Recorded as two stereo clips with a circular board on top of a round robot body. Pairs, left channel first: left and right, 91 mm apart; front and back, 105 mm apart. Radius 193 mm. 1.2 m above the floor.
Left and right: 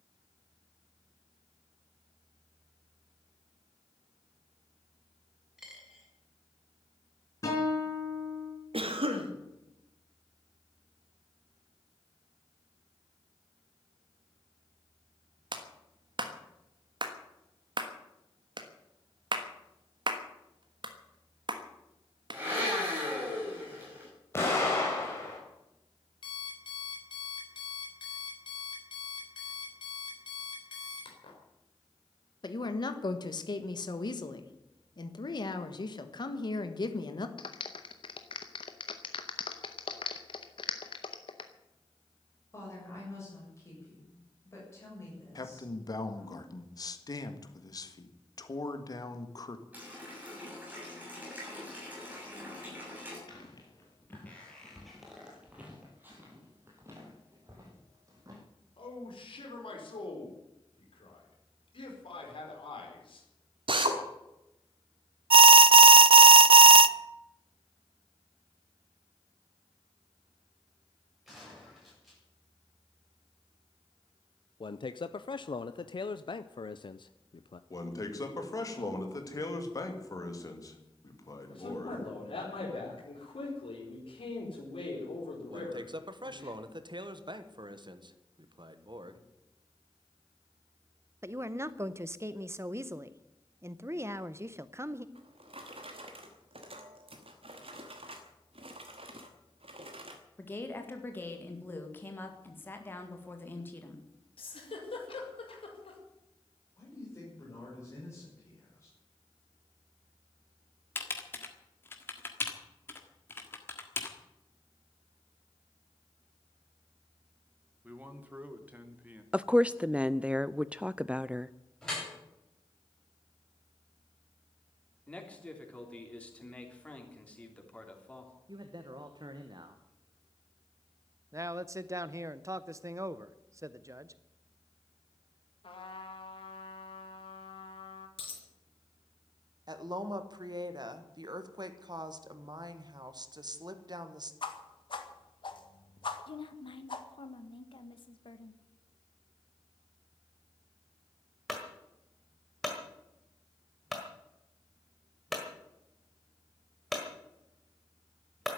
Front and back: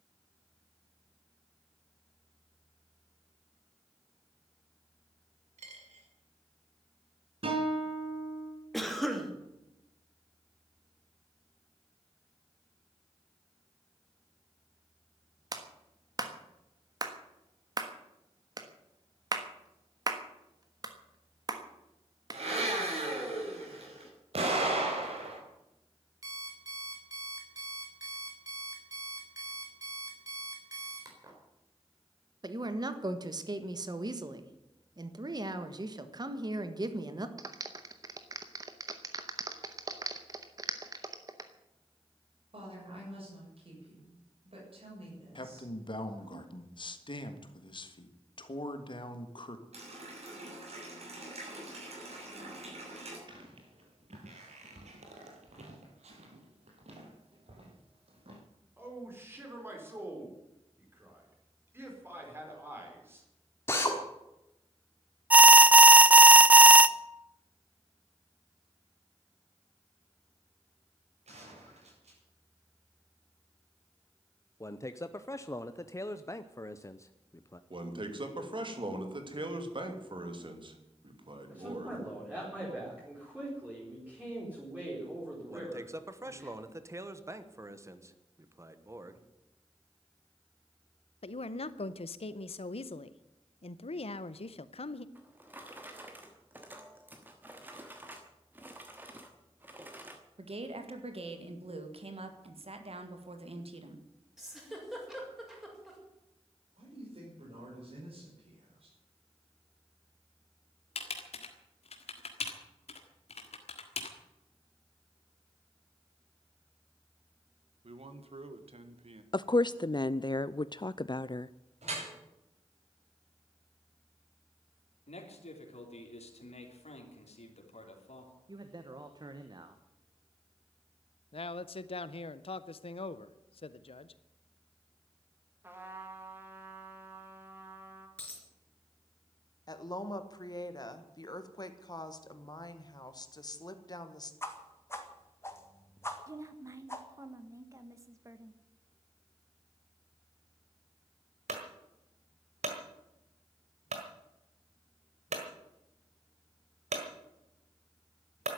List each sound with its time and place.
5.6 s a dropped coin: 175° right, 3 m
7.4 s a guitar: 145° left, 5 m
8.7 s a cough: 90° right, 2.5 m
15.5 s a clap: 125° right, 1.4 m
22.3 s a blender: 160° right, 6.5 m
24.3 s an explosion: 155° left, 4 m
26.2 s an alarm clock: 120° left, 4 m
32.4 s a woman speaking: 130° left, 1.6 m
37.4 s a clap: 120° left, 0.7 m
42.5 s a woman speaking: 150° left, 7.5 m
45.4 s a man speaking: 45° left, 1.7 m
49.7 s a running tap: 165° right, 7 m
53.3 s footsteps: 135° left, 1.7 m; by 58.4 s 145° right, 3.5 m
58.8 s a man speaking: 110° left, 5 m
63.7 s a drill: 70° right, 1.3 m
65.3 s an alarm: 105° right, 0.6 m
71.3 s a gunshot: straight behind, 8.5 m
74.6 s a man speaking: 60° left, 0.7 m
77.7 s a man speaking: 140° left, 3 m
81.5 s a man speaking: 105° left, 4.5 m
85.5 s a man speaking: 120° right, 1.5 m
91.2 s a woman speaking: 30° right, 0.7 m
95.2 s a drawer: 105° right, 1.1 m
100.4 s a woman speaking: 155° left, 2 m
104.4 s a giggle: 95° left, 5.5 m
106.8 s a man speaking: 150° left, 6 m
111.0 s typing on a keyboard: 25° left, 1.5 m
117.8 s a man speaking: 160° right, 1.9 m
119.3 s a woman speaking: 20° right, 0.6 m
121.8 s dripping: 175° left, 9 m
125.1 s a man speaking: 15° left, 3.5 m
128.5 s a man speaking: 130° right, 1.2 m
131.3 s a man speaking: 35° right, 0.6 m
135.6 s a trumpet: 110° left, 2 m
138.2 s a dropped coin: 80° left, 4 m
139.7 s a woman speaking: 50° right, 1.6 m
144.4 s a whoosh: 65° left, 1.9 m
146.3 s a woman speaking: 115° left, 1.4 m
151.5 s a clunk: straight behind, 1.4 m